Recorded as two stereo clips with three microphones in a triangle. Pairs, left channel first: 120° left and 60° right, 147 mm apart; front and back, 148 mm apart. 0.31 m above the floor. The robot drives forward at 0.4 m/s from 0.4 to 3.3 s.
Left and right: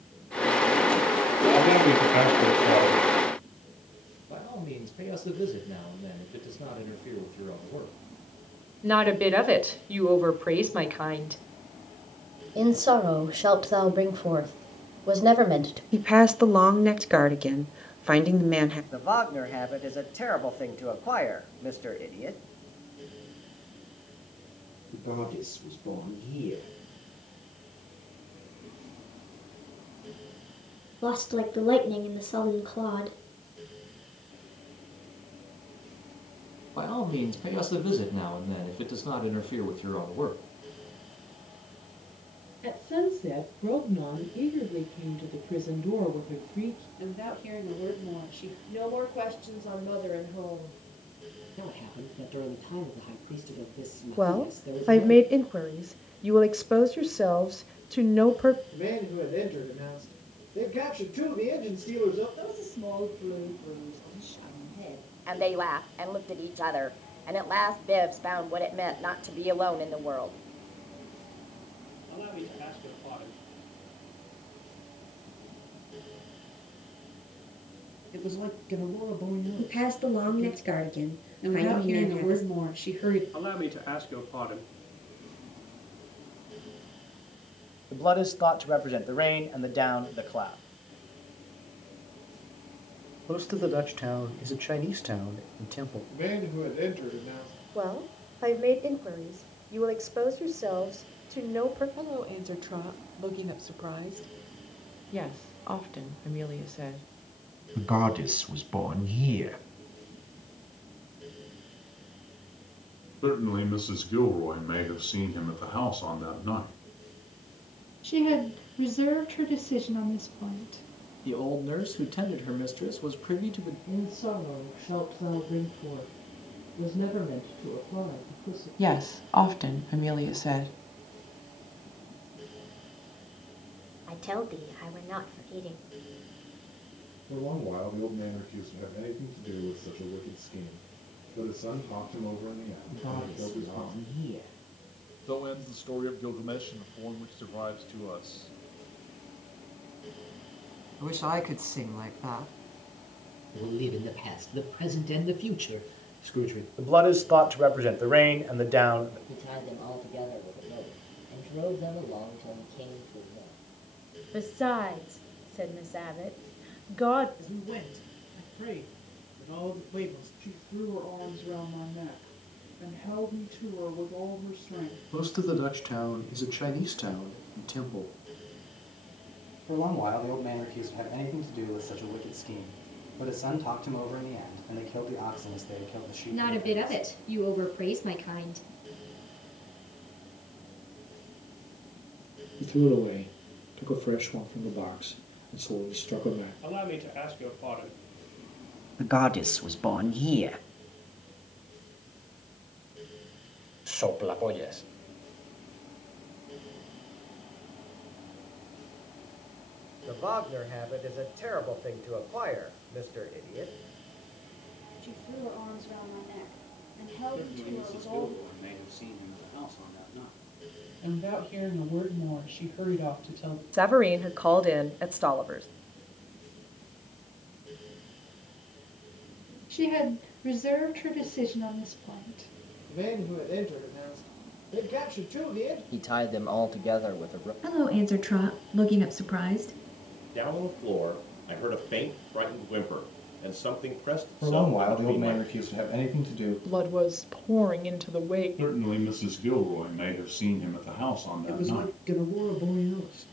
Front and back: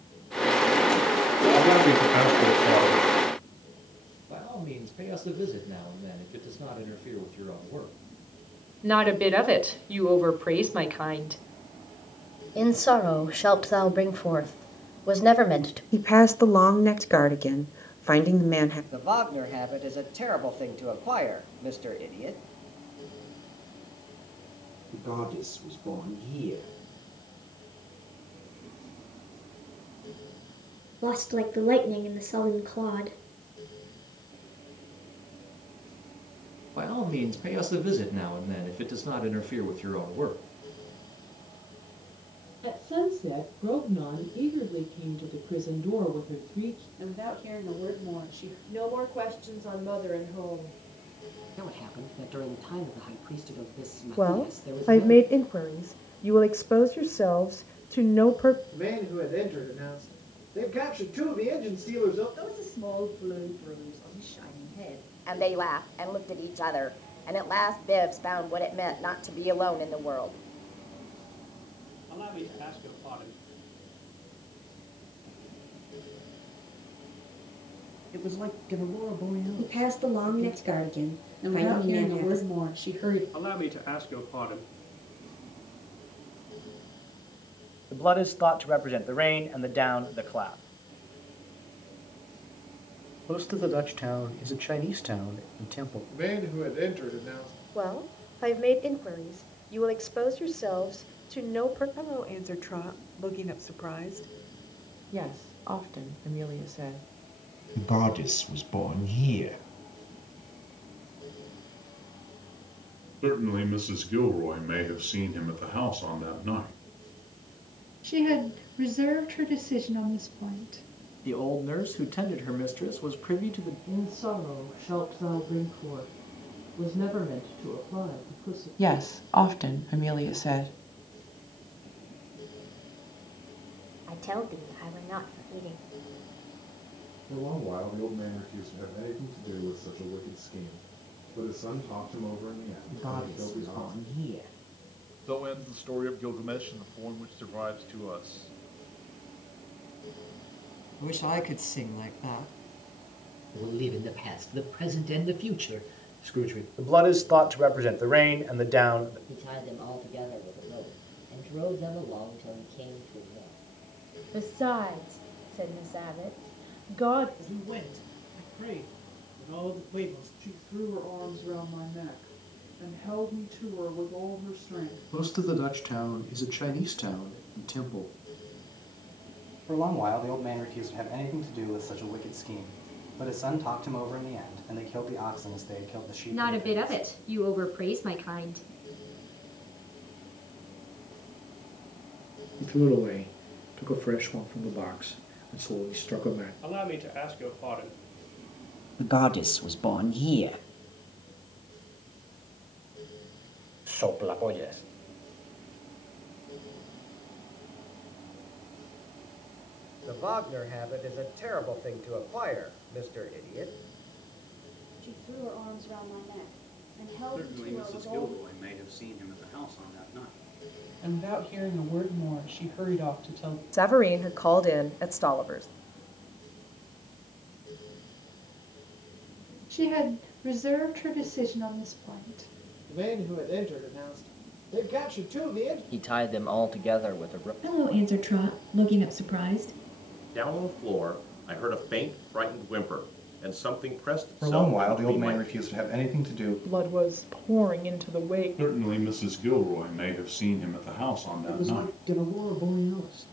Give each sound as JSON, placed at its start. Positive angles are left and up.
{"t": 1.6, "sound": "a man speaking", "azimuth_deg": 110, "distance_m": 6.0}
{"t": 4.3, "sound": "a man speaking", "azimuth_deg": 145, "distance_m": 5.0}
{"t": 8.8, "sound": "a woman speaking", "azimuth_deg": -120, "distance_m": 1.2}
{"t": 12.6, "sound": "a woman speaking", "azimuth_deg": -80, "distance_m": 1.3}
{"t": 15.9, "sound": "a woman speaking", "azimuth_deg": 10, "distance_m": 0.8}
{"t": 18.9, "sound": "a man speaking", "azimuth_deg": -170, "distance_m": 1.8}
{"t": 24.9, "sound": "a man speaking", "azimuth_deg": 140, "distance_m": 8.5}
{"t": 31.0, "sound": "a woman speaking", "azimuth_deg": 175, "distance_m": 4.0}
{"t": 36.8, "sound": "a man speaking", "azimuth_deg": 170, "distance_m": 3.0}
{"t": 42.6, "sound": "a woman speaking", "azimuth_deg": 125, "distance_m": 5.5}
{"t": 47.0, "sound": "a woman speaking", "azimuth_deg": 110, "distance_m": 5.5}
{"t": 48.7, "sound": "a woman speaking", "azimuth_deg": 110, "distance_m": 5.5}
{"t": 51.6, "sound": "a man speaking", "azimuth_deg": 95, "distance_m": 3.5}
{"t": 54.2, "sound": "a woman speaking", "azimuth_deg": 25, "distance_m": 0.9}
{"t": 58.7, "sound": "a man speaking", "azimuth_deg": 95, "distance_m": 6.0}
{"t": 62.4, "sound": "a woman speaking", "azimuth_deg": 80, "distance_m": 4.0}
{"t": 65.3, "sound": "a woman speaking", "azimuth_deg": -20, "distance_m": 0.8}
{"t": 72.1, "sound": "a man speaking", "azimuth_deg": 140, "distance_m": 8.5}
{"t": 78.1, "sound": "a man speaking", "azimuth_deg": 105, "distance_m": 5.0}
{"t": 79.6, "sound": "a woman speaking", "azimuth_deg": 135, "distance_m": 4.5}
{"t": 81.4, "sound": "a woman speaking", "azimuth_deg": 115, "distance_m": 5.0}
{"t": 83.3, "sound": "a man speaking", "azimuth_deg": 65, "distance_m": 3.5}
{"t": 87.9, "sound": "a man speaking", "azimuth_deg": 75, "distance_m": 1.3}
{"t": 93.3, "sound": "a man speaking", "azimuth_deg": -115, "distance_m": 0.9}
{"t": 96.1, "sound": "a man speaking", "azimuth_deg": 95, "distance_m": 5.5}
{"t": 97.8, "sound": "a woman speaking", "azimuth_deg": -80, "distance_m": 1.1}
{"t": 102.0, "sound": "a woman speaking", "azimuth_deg": -60, "distance_m": 1.0}
{"t": 105.1, "sound": "a woman speaking", "azimuth_deg": -165, "distance_m": 1.0}
{"t": 107.8, "sound": "a man speaking", "azimuth_deg": 20, "distance_m": 2.0}
{"t": 113.2, "sound": "a man speaking", "azimuth_deg": 175, "distance_m": 4.5}
{"t": 118.0, "sound": "a woman speaking", "azimuth_deg": 170, "distance_m": 3.5}
{"t": 121.2, "sound": "a man speaking", "azimuth_deg": 75, "distance_m": 3.0}
{"t": 123.9, "sound": "a woman speaking", "azimuth_deg": 110, "distance_m": 3.0}
{"t": 128.8, "sound": "a woman speaking", "azimuth_deg": 65, "distance_m": 1.6}
{"t": 134.1, "sound": "a woman speaking", "azimuth_deg": -135, "distance_m": 1.4}
{"t": 137.3, "sound": "a man speaking", "azimuth_deg": 125, "distance_m": 5.0}
{"t": 142.9, "sound": "a man speaking", "azimuth_deg": 105, "distance_m": 2.0}
{"t": 145.3, "sound": "a man speaking", "azimuth_deg": 105, "distance_m": 1.2}
{"t": 151.0, "sound": "a woman speaking", "azimuth_deg": 15, "distance_m": 2.5}
{"t": 153.5, "sound": "a man speaking", "azimuth_deg": 150, "distance_m": 4.5}
{"t": 156.8, "sound": "a man speaking", "azimuth_deg": -125, "distance_m": 1.4}
{"t": 159.3, "sound": "a man speaking", "azimuth_deg": 145, "distance_m": 8.5}
{"t": 164.3, "sound": "a woman speaking", "azimuth_deg": -140, "distance_m": 1.1}
{"t": 167.4, "sound": "a man speaking", "azimuth_deg": 145, "distance_m": 3.5}
{"t": 170.4, "sound": "a woman speaking", "azimuth_deg": 115, "distance_m": 5.0}
{"t": 175.1, "sound": "a man speaking", "azimuth_deg": 60, "distance_m": 3.0}
{"t": 179.7, "sound": "a man speaking", "azimuth_deg": 110, "distance_m": 9.0}
{"t": 186.3, "sound": "a woman speaking", "azimuth_deg": 105, "distance_m": 3.5}
{"t": 192.6, "sound": "a man speaking", "azimuth_deg": 80, "distance_m": 4.0}
{"t": 196.6, "sound": "a man speaking", "azimuth_deg": 95, "distance_m": 5.5}
{"t": 199.0, "sound": "a man speaking", "azimuth_deg": 40, "distance_m": 1.3}
{"t": 203.9, "sound": "a man speaking", "azimuth_deg": -135, "distance_m": 1.1}
{"t": 210.1, "sound": "a man speaking", "azimuth_deg": -120, "distance_m": 1.4}
{"t": 215.0, "sound": "a woman speaking", "azimuth_deg": 125, "distance_m": 7.5}
{"t": 217.3, "sound": "a man speaking", "azimuth_deg": 90, "distance_m": 5.5}
{"t": 221.0, "sound": "a woman speaking", "azimuth_deg": 100, "distance_m": 8.5}
{"t": 223.7, "sound": "a woman speaking", "azimuth_deg": 0, "distance_m": 0.9}
{"t": 229.7, "sound": "a woman speaking", "azimuth_deg": 110, "distance_m": 5.5}
{"t": 232.9, "sound": "a man speaking", "azimuth_deg": 135, "distance_m": 7.5}
{"t": 235.9, "sound": "a man speaking", "azimuth_deg": 75, "distance_m": 1.1}
{"t": 237.6, "sound": "a woman speaking", "azimuth_deg": -145, "distance_m": 3.0}
{"t": 240.3, "sound": "a man speaking", "azimuth_deg": 95, "distance_m": 4.0}
{"t": 244.4, "sound": "a man speaking", "azimuth_deg": 95, "distance_m": 2.0}
{"t": 246.7, "sound": "a woman speaking", "azimuth_deg": -135, "distance_m": 0.9}
{"t": 248.6, "sound": "a man speaking", "azimuth_deg": 90, "distance_m": 6.5}
{"t": 251.5, "sound": "a man speaking", "azimuth_deg": 125, "distance_m": 4.0}